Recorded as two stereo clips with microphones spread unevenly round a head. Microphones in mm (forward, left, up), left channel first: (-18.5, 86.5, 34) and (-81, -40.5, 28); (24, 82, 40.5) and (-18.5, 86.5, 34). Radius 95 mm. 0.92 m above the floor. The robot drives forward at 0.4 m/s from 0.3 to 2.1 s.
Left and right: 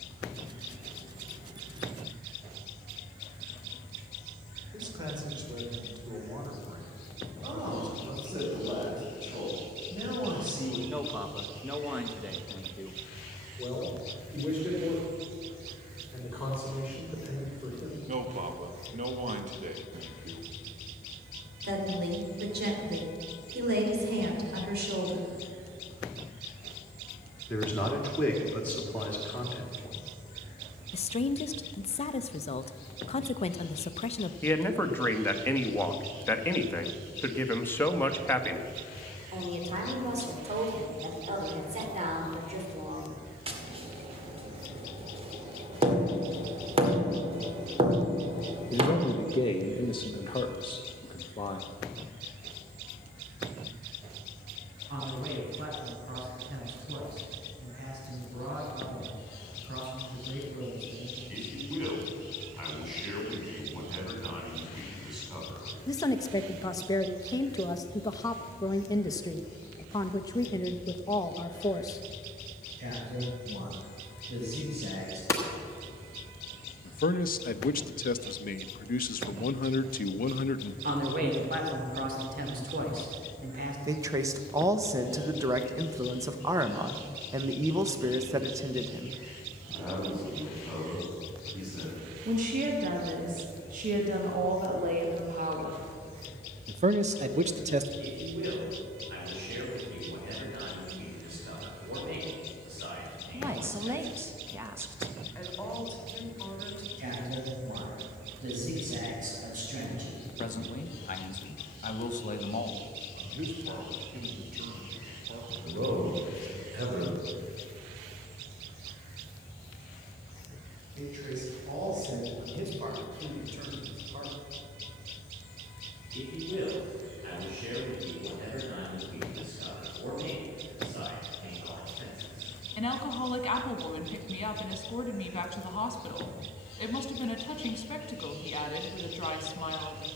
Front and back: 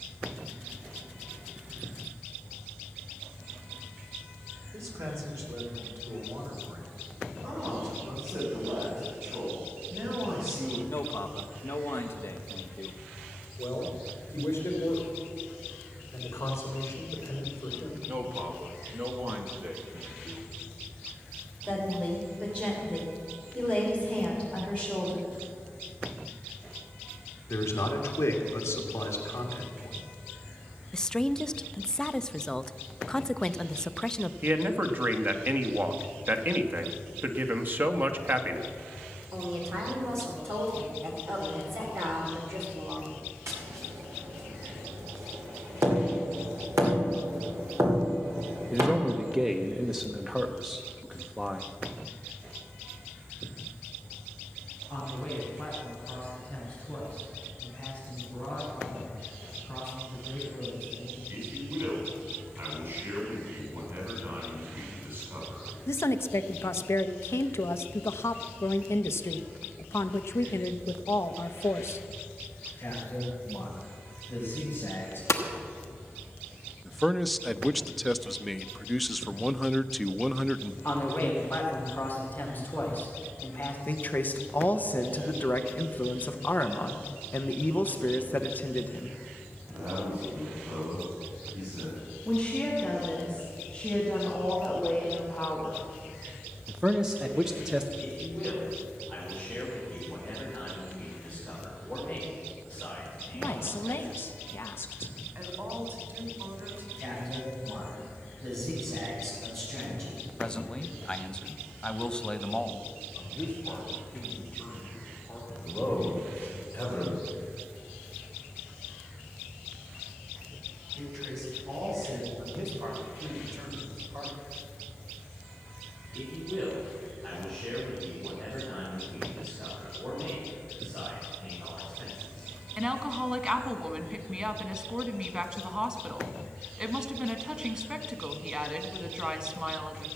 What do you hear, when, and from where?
4.7 s a man speaking: 175° right, 3.5 m
7.4 s a man speaking: 175° right, 6 m
10.9 s a man speaking: 35° right, 1.1 m
13.6 s a man speaking: 35° right, 3.5 m
18.1 s a man speaking: 145° right, 1.5 m
21.6 s a woman speaking: 115° right, 3 m
27.5 s a man speaking: 15° right, 1.9 m
30.9 s a woman speaking: 75° left, 0.6 m
34.4 s a man speaking: 140° left, 1.3 m
39.3 s a woman speaking: 155° right, 3.5 m
43.5 s tapping: 165° right, 2 m
48.7 s a man speaking: 110° left, 0.8 m
54.9 s a man speaking: 110° right, 6 m
61.3 s a man speaking: 155° left, 6 m
65.9 s a woman speaking: 5° right, 0.7 m
72.8 s a man speaking: 80° right, 4 m
75.3 s hammering: 10° right, 1.2 m
76.8 s a man speaking: 85° left, 0.6 m
80.8 s a man speaking: 75° right, 2.5 m
83.9 s a man speaking: 55° right, 0.8 m
89.7 s a man speaking: 165° left, 7 m
92.2 s a woman speaking: 85° right, 1.7 m
96.7 s a man speaking: 120° right, 0.6 m
98.0 s a man speaking: 105° right, 4 m
103.3 s a woman speaking: 45° right, 0.8 m
105.3 s a woman speaking: 140° left, 4 m
107.0 s a man speaking: 145° right, 5.5 m
110.4 s a man speaking: 70° left, 1.3 m
113.1 s a man speaking: 85° right, 2 m
115.5 s a man speaking: 80° right, 3.5 m
121.0 s a man speaking: 150° right, 6.5 m
122.4 s a man speaking: 160° right, 4 m
126.1 s a man speaking: 140° right, 4.5 m
132.8 s a woman speaking: 110° left, 1.8 m